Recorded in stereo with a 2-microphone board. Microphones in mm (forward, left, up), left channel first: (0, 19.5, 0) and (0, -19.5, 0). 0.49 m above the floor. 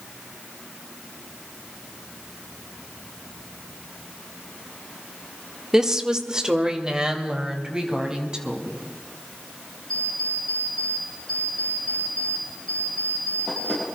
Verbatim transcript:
This was the story Nan learned regarding Toby.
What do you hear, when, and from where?
5.7 s a woman speaking: 15° right (ahead or behind), 0.9 m; by 8.8 s 20° right (ahead or behind), 4 m
9.9 s an alarm clock: 15° left (ahead or behind), 5.5 m